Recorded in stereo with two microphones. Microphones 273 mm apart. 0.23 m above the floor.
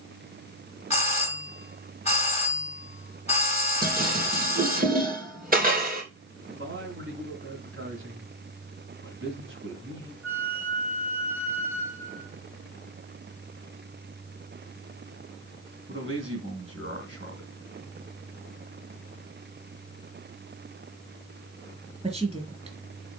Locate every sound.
0.9 s a doorbell: 25° left (ahead or behind), 2.5 m
3.8 s dishes clattering: 30° right (ahead or behind), 3 m
6.5 s a man speaking: 45° right (ahead or behind), 2 m
10.2 s a flute: 80° right, 2.5 m
15.9 s a man speaking: 45° right (ahead or behind), 3 m
22.0 s a woman speaking: 25° right (ahead or behind), 2.0 m